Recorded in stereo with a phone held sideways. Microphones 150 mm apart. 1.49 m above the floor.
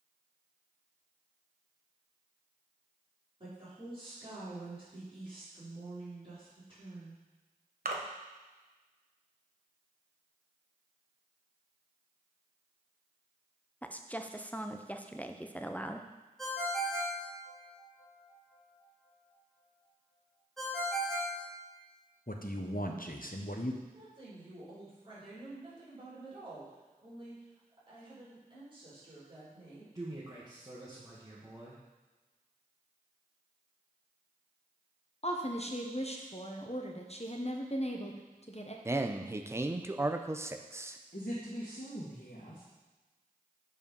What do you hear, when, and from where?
3.4 s a woman speaking: 35° right (ahead or behind), 4 m
7.8 s a splash: 75° right (ahead or behind), 1.0 m
13.8 s a woman speaking: 10° left (ahead or behind), 0.6 m
16.4 s a ringtone: centre (ahead or behind), 1.8 m
22.3 s a man speaking: 65° left (ahead or behind), 0.9 m
23.9 s a woman speaking: 35° right (ahead or behind), 4 m
29.9 s a man speaking: 25° right (ahead or behind), 1.4 m
35.2 s a woman speaking: 45° left (ahead or behind), 1.0 m
38.9 s a man speaking: 15° right (ahead or behind), 0.6 m
41.1 s a woman speaking: 85° left, 1.7 m